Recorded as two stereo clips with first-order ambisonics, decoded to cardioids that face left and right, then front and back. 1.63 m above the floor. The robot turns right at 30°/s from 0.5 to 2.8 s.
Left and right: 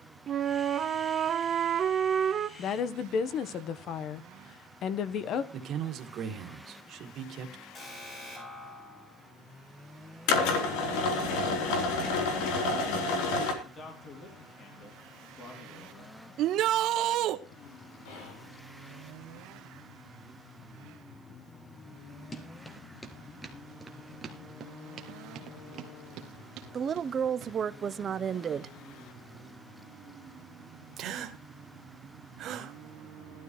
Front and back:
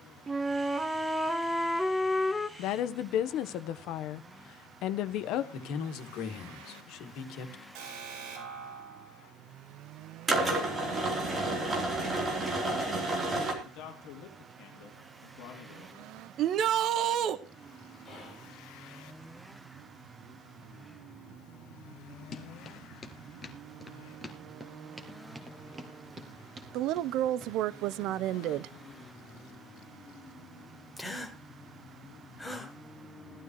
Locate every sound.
0.3 s a flute: 115° right, 0.8 m; by 2.5 s 55° right, 0.8 m
2.6 s a woman speaking: 35° left, 0.9 m; by 5.4 s 40° left, 0.9 m
5.5 s a man speaking: 35° right, 2 m
7.8 s an alarm: 160° left, 7.5 m
10.3 s a drill: 105° left, 3.5 m
13.6 s a man speaking: 30° left, 3 m
16.4 s a shout: 130° right, 1.1 m
18.1 s whispering: 90° left, 3.5 m
22.3 s running footsteps: 35° left, 1.8 m; by 27.5 s 115° right, 3 m
26.7 s a woman speaking: 155° right, 0.5 m
31.0 s a gasp: 80° right, 1.5 m